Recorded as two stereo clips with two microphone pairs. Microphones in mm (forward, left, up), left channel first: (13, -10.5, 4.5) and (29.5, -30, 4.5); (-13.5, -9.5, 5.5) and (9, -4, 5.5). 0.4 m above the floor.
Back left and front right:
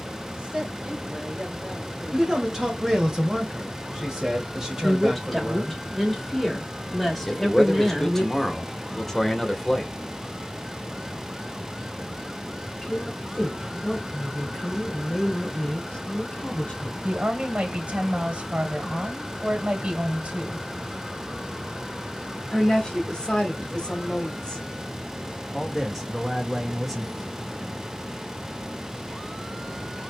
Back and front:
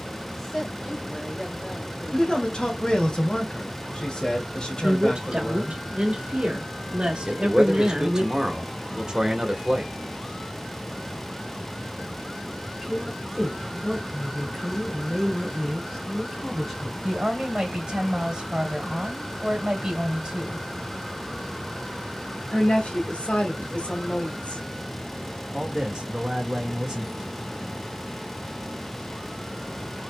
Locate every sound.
0.3 s a woman speaking: 95° right, 2.0 m
2.1 s a man speaking: 115° right, 1.5 m
4.8 s a woman speaking: 45° left, 1.4 m
7.3 s a man speaking: 55° left, 1.3 m
12.8 s a woman speaking: 115° left, 1.6 m
17.0 s a woman speaking: 35° right, 2.5 m
22.5 s a woman speaking: 175° right, 1.5 m
25.5 s a man speaking: 5° left, 1.5 m